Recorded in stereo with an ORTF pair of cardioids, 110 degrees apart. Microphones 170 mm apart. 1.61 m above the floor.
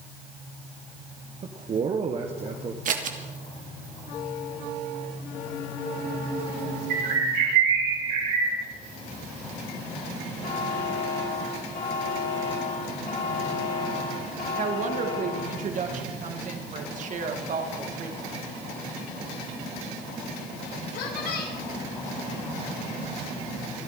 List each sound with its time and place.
1.4 s a man speaking: 35° right, 1.2 m
2.9 s scissors: 50° right, 1.8 m
6.9 s a bird: 65° right, 4 m
10.4 s a buzzer: 60° left, 8 m
14.6 s a woman speaking: 45° right, 2 m
20.9 s a woman speaking: 70° left, 5 m